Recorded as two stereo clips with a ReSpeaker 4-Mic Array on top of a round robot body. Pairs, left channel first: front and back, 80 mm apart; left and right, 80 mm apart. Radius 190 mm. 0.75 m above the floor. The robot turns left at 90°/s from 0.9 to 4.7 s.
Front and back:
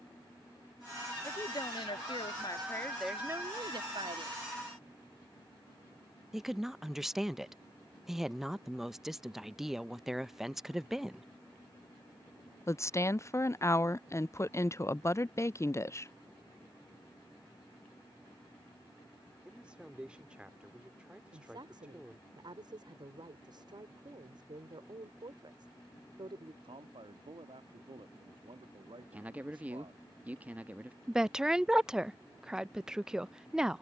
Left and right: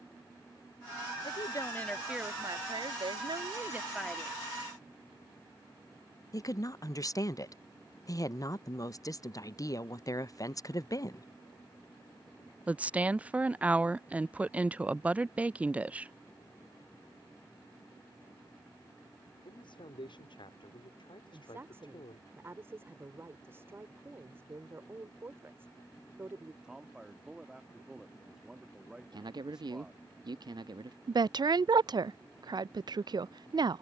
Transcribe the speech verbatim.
If you don't interfere with my prayers, there's no need to fight it. He could not understand it. He had not the most distant idea what their offense could have been. Let's stand for an hour and put into a buttered baking dish. In this foundation chapter, we have tried to strike the chord. The abbesses have a right to strike clearings within their own portraits. Though to be Tom fired bullet after bullet in his wonderful right. Cannot get rid of you. You cannot get rid of. Better and better, cried Petruchio. Now,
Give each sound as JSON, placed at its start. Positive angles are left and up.
{"t": 1.2, "sound": "a woman speaking", "azimuth_deg": 70}
{"t": 6.3, "sound": "a woman speaking", "azimuth_deg": 95}
{"t": 12.7, "sound": "a woman speaking", "azimuth_deg": -25}
{"t": 19.4, "sound": "a man speaking", "azimuth_deg": 100}
{"t": 21.3, "sound": "a woman speaking", "azimuth_deg": -150}
{"t": 26.6, "sound": "a man speaking", "azimuth_deg": -170}
{"t": 29.1, "sound": "a man speaking", "azimuth_deg": -110}
{"t": 31.1, "sound": "a woman speaking", "azimuth_deg": -100}